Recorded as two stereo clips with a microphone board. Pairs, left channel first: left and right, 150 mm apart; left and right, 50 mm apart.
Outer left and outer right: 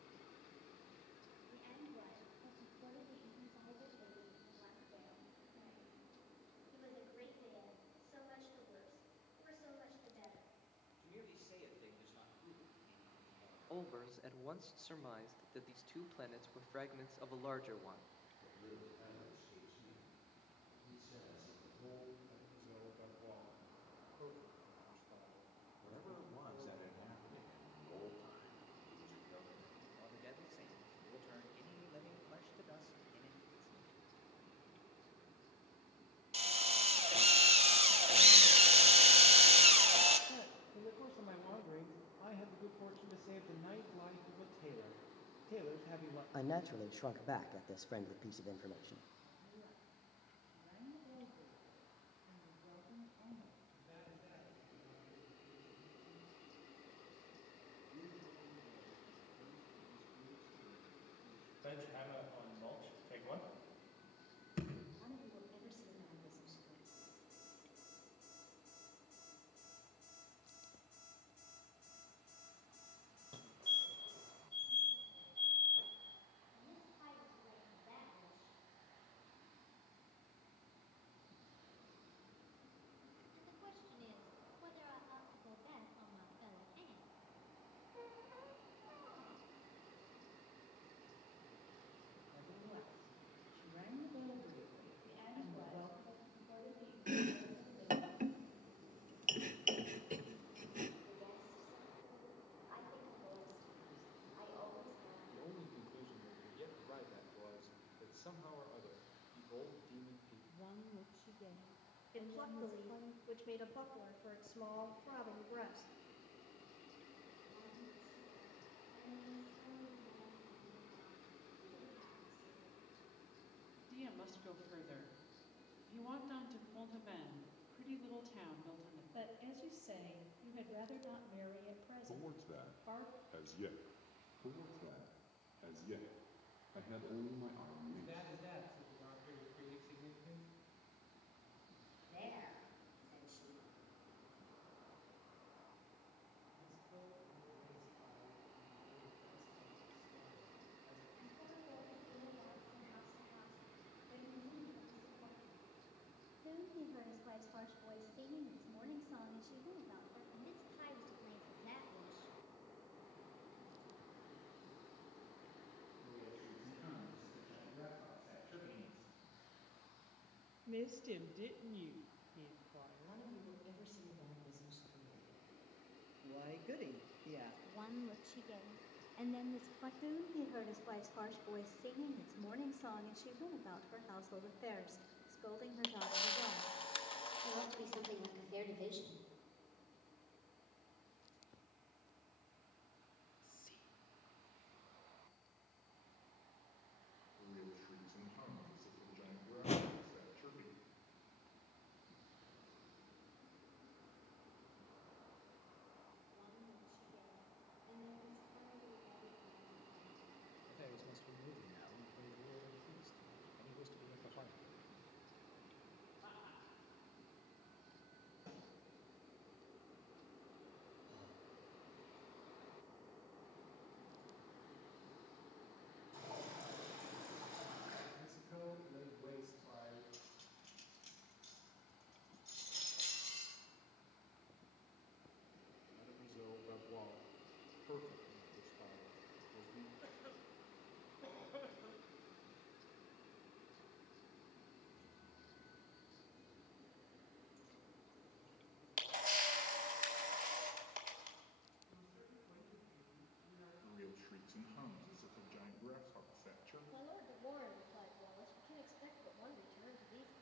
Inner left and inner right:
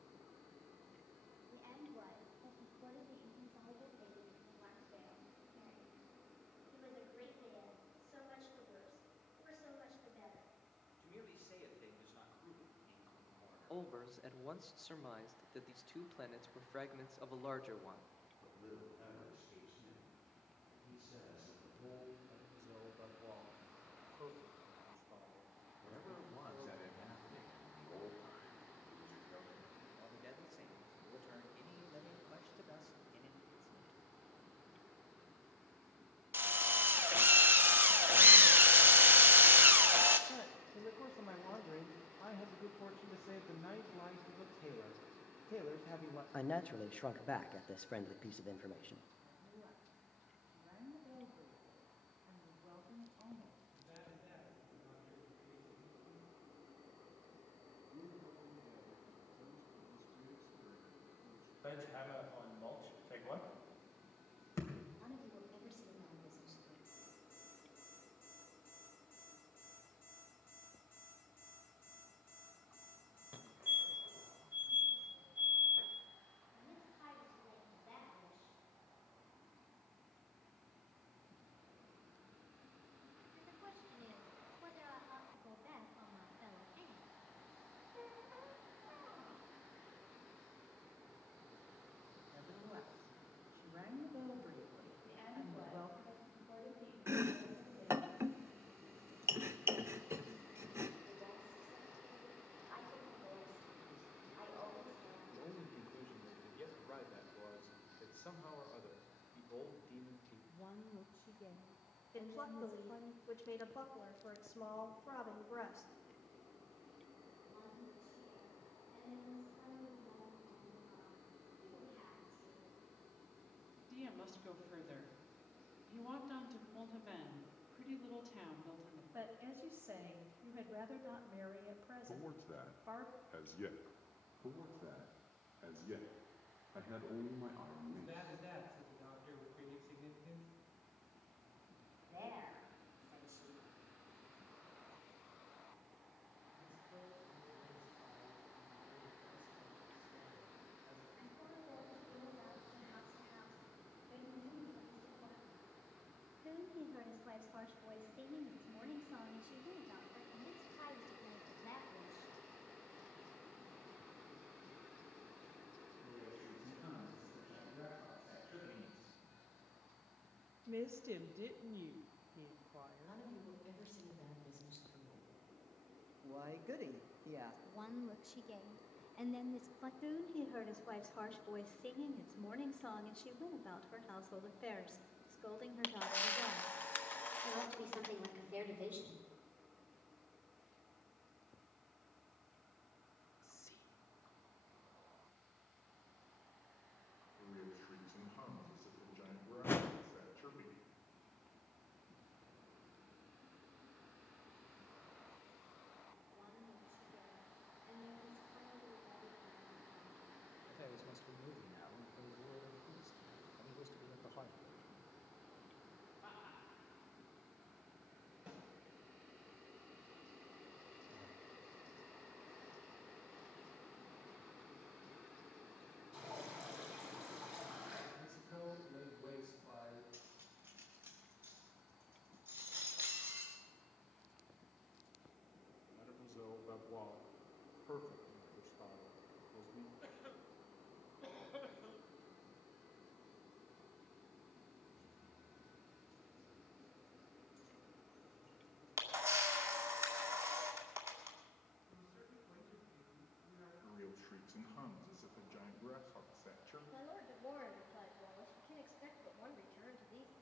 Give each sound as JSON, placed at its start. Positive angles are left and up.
{"t": 1.5, "sound": "a woman speaking", "side_deg": -80, "distance_m": 2.0}
{"t": 6.7, "sound": "a woman speaking", "side_deg": 0, "distance_m": 9.0}
{"t": 11.0, "sound": "a man speaking", "side_deg": 40, "distance_m": 4.5}
{"t": 13.7, "sound": "a man speaking", "side_deg": 5, "distance_m": 0.9}
{"t": 18.4, "sound": "a man speaking", "side_deg": 15, "distance_m": 8.0}
{"t": 22.3, "sound": "a man speaking", "side_deg": -75, "distance_m": 2.0}
{"t": 25.8, "sound": "a man speaking", "side_deg": 35, "distance_m": 2.5}
{"t": 30.0, "sound": "a man speaking", "side_deg": 0, "distance_m": 1.4}
{"t": 36.3, "sound": "a drill", "side_deg": -45, "distance_m": 0.8}
{"t": 40.3, "sound": "a man speaking", "side_deg": 50, "distance_m": 1.1}
{"t": 46.3, "sound": "a man speaking", "side_deg": 25, "distance_m": 0.7}
{"t": 49.2, "sound": "a woman speaking", "side_deg": -75, "distance_m": 1.6}
{"t": 53.7, "sound": "a man speaking", "side_deg": 0, "distance_m": 9.5}
{"t": 57.8, "sound": "a man speaking", "side_deg": -80, "distance_m": 2.5}
{"t": 61.6, "sound": "hammering", "side_deg": 70, "distance_m": 3.0}
{"t": 65.0, "sound": "a woman speaking", "side_deg": 5, "distance_m": 6.0}
{"t": 66.8, "sound": "an alarm clock", "side_deg": 45, "distance_m": 9.5}
{"t": 73.3, "sound": "a fire alarm", "side_deg": -30, "distance_m": 1.4}
{"t": 76.5, "sound": "a woman speaking", "side_deg": 15, "distance_m": 7.5}
{"t": 83.3, "sound": "a woman speaking", "side_deg": -35, "distance_m": 1.8}
{"t": 87.9, "sound": "a squeak", "side_deg": -15, "distance_m": 0.8}
{"t": 92.3, "sound": "a woman speaking", "side_deg": -60, "distance_m": 2.5}
{"t": 95.0, "sound": "a woman speaking", "side_deg": 45, "distance_m": 6.5}
{"t": 97.1, "sound": "chopping", "side_deg": -60, "distance_m": 0.6}
{"t": 101.0, "sound": "a woman speaking", "side_deg": -20, "distance_m": 6.0}
{"t": 105.3, "sound": "a man speaking", "side_deg": 40, "distance_m": 1.6}
{"t": 110.5, "sound": "a woman speaking", "side_deg": 40, "distance_m": 0.7}
{"t": 112.1, "sound": "a woman speaking", "side_deg": 75, "distance_m": 2.0}
{"t": 117.4, "sound": "a woman speaking", "side_deg": 15, "distance_m": 7.0}
{"t": 123.9, "sound": "a woman speaking", "side_deg": 0, "distance_m": 3.0}
{"t": 129.1, "sound": "a woman speaking", "side_deg": -50, "distance_m": 2.5}
{"t": 132.1, "sound": "a man speaking", "side_deg": 45, "distance_m": 1.2}
{"t": 134.4, "sound": "a man speaking", "side_deg": -50, "distance_m": 1.6}
{"t": 137.9, "sound": "a man speaking", "side_deg": -5, "distance_m": 6.0}
{"t": 142.1, "sound": "a woman speaking", "side_deg": -70, "distance_m": 4.5}
{"t": 146.6, "sound": "a man speaking", "side_deg": -30, "distance_m": 2.5}
{"t": 151.2, "sound": "a woman speaking", "side_deg": 25, "distance_m": 10.0}
{"t": 156.4, "sound": "a woman speaking", "side_deg": -25, "distance_m": 2.5}
{"t": 160.3, "sound": "a woman speaking", "side_deg": 80, "distance_m": 1.7}
{"t": 166.0, "sound": "a man speaking", "side_deg": 5, "distance_m": 9.0}
{"t": 170.7, "sound": "a woman speaking", "side_deg": -60, "distance_m": 1.1}
{"t": 173.1, "sound": "a woman speaking", "side_deg": 45, "distance_m": 5.0}
{"t": 176.2, "sound": "a man speaking", "side_deg": -65, "distance_m": 0.8}
{"t": 177.7, "sound": "a woman speaking", "side_deg": -5, "distance_m": 0.7}
{"t": 180.0, "sound": "a woman speaking", "side_deg": 20, "distance_m": 1.2}
{"t": 185.8, "sound": "a camera shutter", "side_deg": 35, "distance_m": 0.7}
{"t": 187.4, "sound": "a woman speaking", "side_deg": -30, "distance_m": 4.5}
{"t": 193.4, "sound": "whispering", "side_deg": 70, "distance_m": 0.9}
{"t": 197.4, "sound": "a man speaking", "side_deg": 85, "distance_m": 3.5}
{"t": 199.6, "sound": "a whoosh", "side_deg": 45, "distance_m": 0.8}
{"t": 206.3, "sound": "a woman speaking", "side_deg": -35, "distance_m": 5.0}
{"t": 210.7, "sound": "a man speaking", "side_deg": 90, "distance_m": 1.2}
{"t": 216.2, "sound": "laughter", "side_deg": 25, "distance_m": 3.0}
{"t": 218.5, "sound": "a snare drum", "side_deg": -20, "distance_m": 6.5}
{"t": 221.1, "sound": "breathing", "side_deg": -30, "distance_m": 1.1}
{"t": 226.1, "sound": "dripping", "side_deg": -15, "distance_m": 7.5}
{"t": 228.1, "sound": "a man speaking", "side_deg": 20, "distance_m": 6.5}
{"t": 230.1, "sound": "cutlery clinking", "side_deg": -45, "distance_m": 3.0}
{"t": 236.0, "sound": "a man speaking", "side_deg": 75, "distance_m": 1.8}
{"t": 240.0, "sound": "a cough", "side_deg": 15, "distance_m": 1.4}
{"t": 244.8, "sound": "keys jangling", "side_deg": -5, "distance_m": 2.5}
{"t": 249.0, "sound": "a camera shutter", "side_deg": -70, "distance_m": 2.0}
{"t": 251.9, "sound": "a woman speaking", "side_deg": 45, "distance_m": 8.0}
{"t": 253.8, "sound": "a man speaking", "side_deg": 80, "distance_m": 2.5}
{"t": 256.9, "sound": "a woman speaking", "side_deg": 35, "distance_m": 2.5}